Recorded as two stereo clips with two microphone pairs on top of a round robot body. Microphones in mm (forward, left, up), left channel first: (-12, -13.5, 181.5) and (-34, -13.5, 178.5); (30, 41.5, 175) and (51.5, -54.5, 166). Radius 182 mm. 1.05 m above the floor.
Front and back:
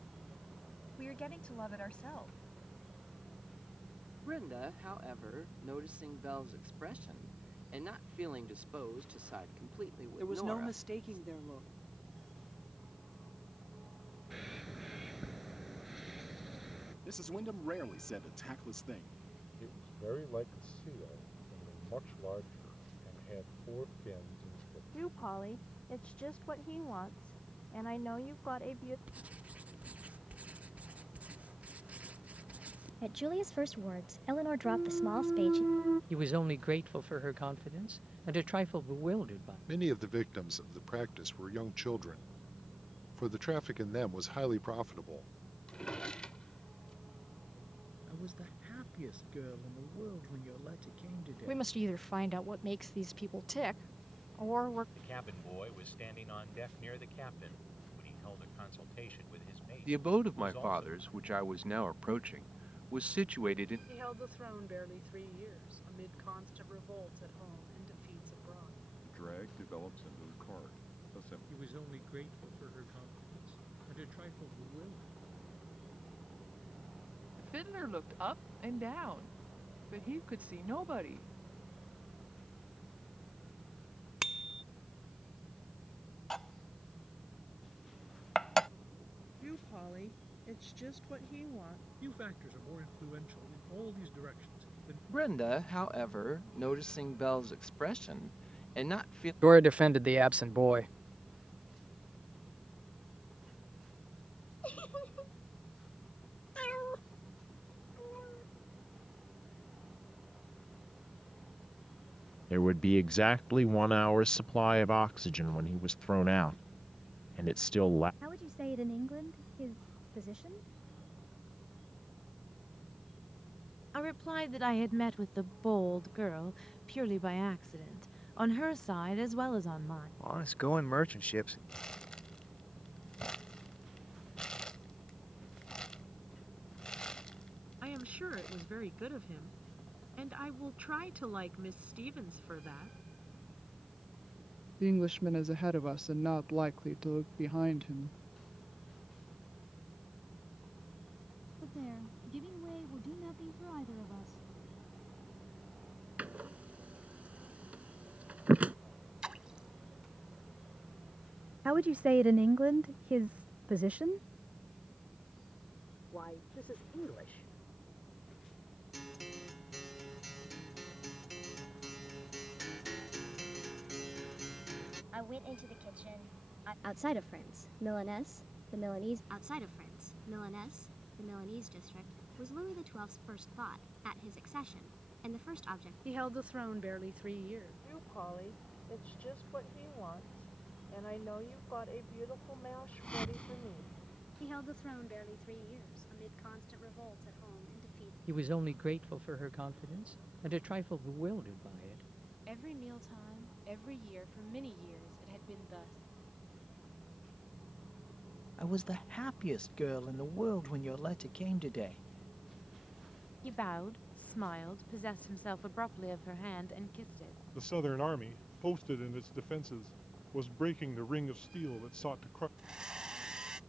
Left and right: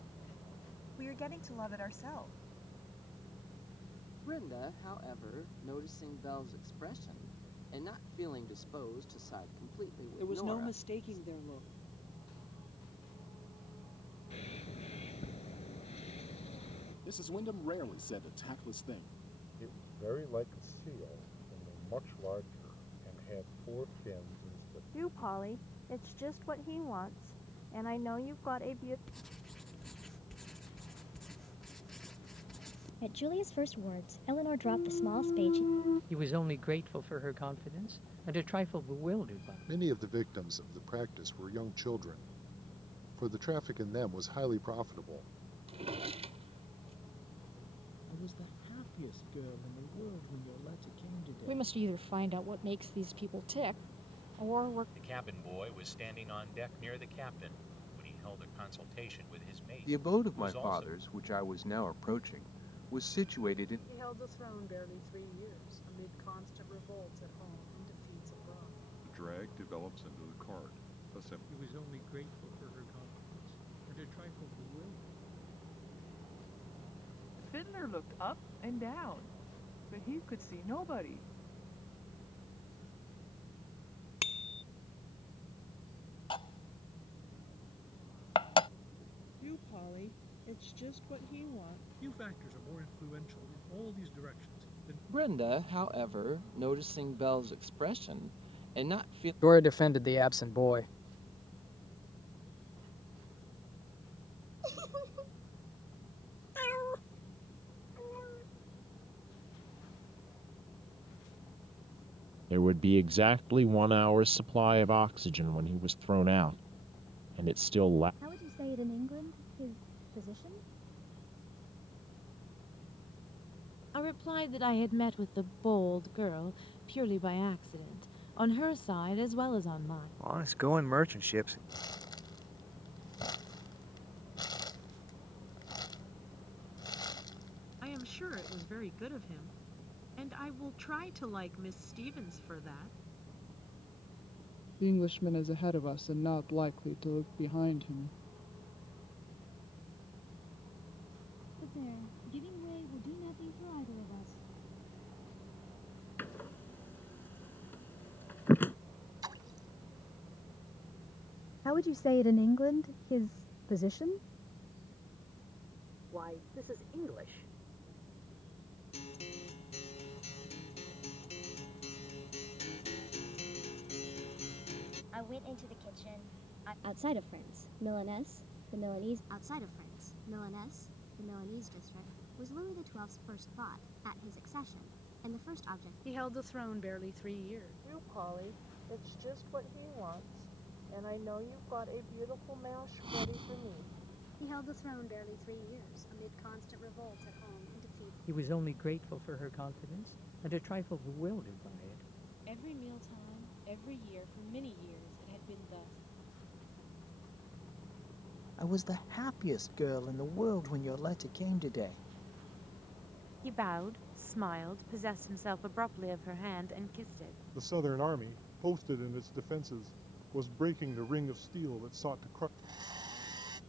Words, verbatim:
We are getting to love it ourselves. Brenda, however, noticing Belle's expression and not feeling disposed to side completely with Nora. There was Nora, no mistaking their look. Missus Wyndham rarely said a tactless thing. It was very like a seal, only much larger, and had four fins instead of... Do, Polly. It's just what he wants. And I know you've got a beautiful... At Julia's first words, Eleanor dropped the small spade. He was only grateful for her confidence and a trifle bewildered by it. Many of the victims of the practice were young children, for the traffic in them was highly profitable. I was the happiest girl in the world when your letter came today. We must either find out what makes these people tick, or work... The cabin boy was standing on deck near the captain when he held a consultation with his mate. The abode of my father's, also... which I was now approaching, was situated in... He held the throne barely three years, amid constant revolts at home and defeats abroad. The drag develops into the cart. Listen. He was only grateful for her confidence and a trifle bewildered. The fiddler looked up and down, but he could see nobody. You, Polly. It's just what he wants. Few factors are more influential in all these directions than... Brenda, however, noticing Belle's expression and not feeling... Dora defended the absent boy. There would be exactly one hour's supply of oxygen when he was thrown out, and it still lacked... How would you say it in England? His position? I replied that I had met with the bold girl purely by accident, on her side as well as on mine. Honest going merchant ships. I am sure it was very good of him, and I will try to like Miss Stevens for that. The Englishman is ahead of us and not likely to look behind him. But there, giving way will do nothing for either of us. How would you say it in England? His position? Why, this is English. I went into the kitchen. I outside of France, Milanese, the Milanese. Outside of France, Milanese, the Milanese district, was Louis the Twelfth's first thought at his accession, and the first object. He held the throne barely three years. You, Polly, it's just what he wants, and I know you've got a beautiful mash ready for me. He held the throne barely three years, amid constant revolts at home and defeat. He was only grateful for her confidence, and a trifle bewildered by it. Every mealtime, every year, for many years, it had been thus. I was the happiest girl in the world when your letter came today. He bowed, smiled, possessed himself abruptly of her hand, and kissed it. The Southern Army, posted in its defenses, was breaking the ring of steel that sought to crush...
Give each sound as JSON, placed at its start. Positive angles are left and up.
{"t": 1.0, "sound": "a woman speaking", "azimuth_deg": 40}
{"t": 4.2, "sound": "a woman speaking", "azimuth_deg": 155}
{"t": 10.2, "sound": "a woman speaking", "azimuth_deg": 95}
{"t": 14.3, "sound": "a bird", "azimuth_deg": 95}
{"t": 17.1, "sound": "a man speaking", "azimuth_deg": 65}
{"t": 19.6, "sound": "a man speaking", "azimuth_deg": 40}
{"t": 24.9, "sound": "a woman speaking", "azimuth_deg": 35}
{"t": 29.1, "sound": "writing", "azimuth_deg": -170}
{"t": 33.0, "sound": "a woman speaking", "azimuth_deg": 105}
{"t": 34.6, "sound": "a clunk", "azimuth_deg": 120}
{"t": 36.1, "sound": "a man speaking", "azimuth_deg": -155}
{"t": 39.7, "sound": "a man speaking", "azimuth_deg": -115}
{"t": 45.7, "sound": "a drawer", "azimuth_deg": -55}
{"t": 48.1, "sound": "a man speaking", "azimuth_deg": 140}
{"t": 51.5, "sound": "a woman speaking", "azimuth_deg": -85}
{"t": 55.0, "sound": "a man speaking", "azimuth_deg": 10}
{"t": 59.9, "sound": "a man speaking", "azimuth_deg": 155}
{"t": 63.9, "sound": "a woman speaking", "azimuth_deg": 160}
{"t": 69.0, "sound": "a man speaking", "azimuth_deg": 15}
{"t": 71.5, "sound": "a man speaking", "azimuth_deg": -155}
{"t": 77.4, "sound": "a woman speaking", "azimuth_deg": 170}
{"t": 84.2, "sound": "a bicycle bell", "azimuth_deg": 105}
{"t": 86.3, "sound": "cutlery clinking", "azimuth_deg": 70}
{"t": 89.4, "sound": "a woman speaking", "azimuth_deg": 85}
{"t": 92.0, "sound": "a man speaking", "azimuth_deg": -170}
{"t": 95.1, "sound": "a woman speaking", "azimuth_deg": -60}
{"t": 99.4, "sound": "a man speaking", "azimuth_deg": 155}
{"t": 104.6, "sound": "a giggle", "azimuth_deg": -20}
{"t": 106.5, "sound": "a cat meowing", "azimuth_deg": 35}
{"t": 112.5, "sound": "a man speaking", "azimuth_deg": -60}
{"t": 118.2, "sound": "a woman speaking", "azimuth_deg": -125}
{"t": 123.9, "sound": "a woman speaking", "azimuth_deg": 65}
{"t": 130.2, "sound": "a man speaking", "azimuth_deg": -10}
{"t": 131.7, "sound": "crumpling", "azimuth_deg": 55}
{"t": 137.8, "sound": "a woman speaking", "azimuth_deg": -165}
{"t": 144.8, "sound": "a woman speaking", "azimuth_deg": 120}
{"t": 151.6, "sound": "a woman speaking", "azimuth_deg": 95}
{"t": 156.2, "sound": "a door slam", "azimuth_deg": 175}
{"t": 159.2, "sound": "a splash", "azimuth_deg": -130}
{"t": 161.7, "sound": "a woman speaking", "azimuth_deg": 160}
{"t": 166.1, "sound": "a man speaking", "azimuth_deg": -5}
{"t": 168.9, "sound": "a guitar", "azimuth_deg": 90}
{"t": 175.1, "sound": "a woman speaking", "azimuth_deg": -160}
{"t": 176.8, "sound": "a woman speaking", "azimuth_deg": -100}
{"t": 179.3, "sound": "a woman speaking", "azimuth_deg": -135}
{"t": 186.1, "sound": "a woman speaking", "azimuth_deg": -165}
{"t": 187.8, "sound": "a woman speaking", "azimuth_deg": -20}
{"t": 193.0, "sound": "a whoosh", "azimuth_deg": -45}
{"t": 194.4, "sound": "a woman speaking", "azimuth_deg": 45}
{"t": 198.3, "sound": "a man speaking", "azimuth_deg": 170}
{"t": 202.5, "sound": "a woman speaking", "azimuth_deg": 105}
{"t": 208.6, "sound": "a man speaking", "azimuth_deg": 50}
{"t": 213.4, "sound": "a woman speaking", "azimuth_deg": -10}
{"t": 217.6, "sound": "a man speaking", "azimuth_deg": -50}
{"t": 222.6, "sound": "a blender", "azimuth_deg": -125}